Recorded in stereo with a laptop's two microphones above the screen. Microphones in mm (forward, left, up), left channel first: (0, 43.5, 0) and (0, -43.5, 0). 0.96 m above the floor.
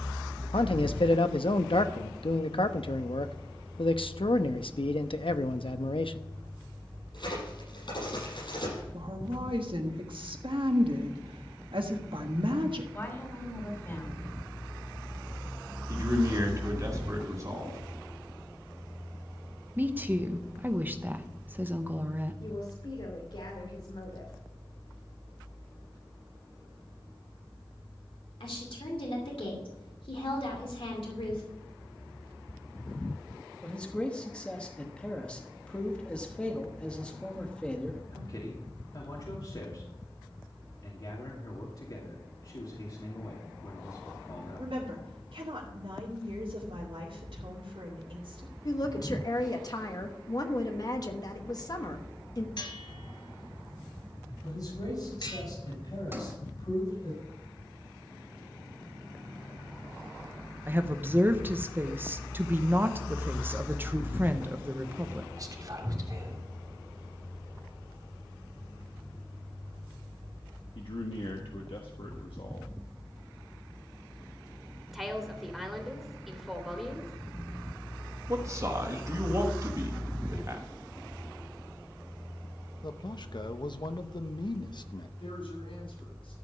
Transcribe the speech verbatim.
Ponting has fitted up his own dartboard, doing the carpentering work with extraordinary speed and to everyone's admiration. The horizon expanded as if by magic. Why have I never found you? He drew near to a desperate resolve. Me too. I wish that, says Uncle Aurette. He will speedily gather his motive. As she turned in at the gate, he held out his hand to Ruth. But his great success at Paris proved as fatal as his former failure. Come, Kitty, I want you upstairs. And gathering her work together, she was hastening away when Elizabeth called out. Remember, cannot nine years of my life atone for an instant? You look at your airy attire, one would imagine that it was summer. In but his great success at Paris proved that I have observed his face to be not the face of a true friend of the Republic. Qu'est-ce qu'il va nous dire? He drew near to a desperate resolve. Tales of the Islanders in four volumes? What size do you want to be? It asked. Lapashka was one of the meanest men. There's your answer.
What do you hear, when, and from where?
0.5 s a man speaking: 75° left (ahead or behind), 0.8 m
7.1 s a crack: 60° left (ahead or behind), 7.5 m
8.9 s a woman speaking: 70° right (ahead or behind), 1.4 m
12.9 s a woman speaking: 30° left (ahead or behind), 2.5 m
15.9 s a man speaking: 40° right (ahead or behind), 2 m
19.8 s a woman speaking: 20° right (ahead or behind), 0.8 m
22.4 s a woman speaking: 85° left, 2.5 m
28.4 s a woman speaking: 80° left, 2.5 m
33.6 s a man speaking: 10° left (ahead or behind), 1.0 m
38.1 s a man speaking: 50° left (ahead or behind), 2.5 m
44.6 s a woman speaking: 80° right, 2.5 m
48.6 s a woman speaking: 45° left (ahead or behind), 1.1 m
52.6 s a bell: 60° left (ahead or behind), 2.5 m
54.4 s a man speaking: 55° left (ahead or behind), 5.5 m
56.1 s a sliding door: 25° right (ahead or behind), 1.5 m
60.7 s a woman speaking: 25° right (ahead or behind), 0.8 m
65.4 s whispering: 40° right (ahead or behind), 3 m
70.8 s a man speaking: 70° left (ahead or behind), 1.3 m
74.9 s a woman speaking: centre (ahead or behind), 3 m
78.3 s a man speaking: 35° right (ahead or behind), 1.5 m
82.8 s a man speaking: 55° left (ahead or behind), 0.9 m
85.2 s a woman speaking: 85° left, 6.5 m